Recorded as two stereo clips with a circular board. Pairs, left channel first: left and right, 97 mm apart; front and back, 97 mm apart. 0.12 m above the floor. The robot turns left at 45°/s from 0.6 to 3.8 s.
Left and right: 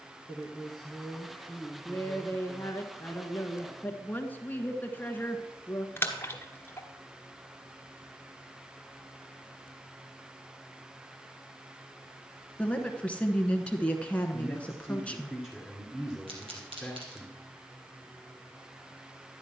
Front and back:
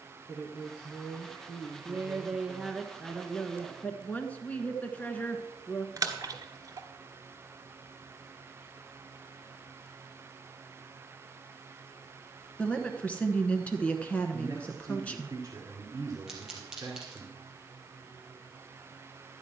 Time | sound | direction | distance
0.3 | a woman speaking | 65° left | 1.9 m
1.9 | a woman speaking | 140° left | 1.1 m
6.0 | a splash | 150° left | 1.3 m
12.6 | a woman speaking | 45° left | 1.1 m
14.3 | a man speaking | straight behind | 1.9 m
16.3 | a pop | 95° right | 3.5 m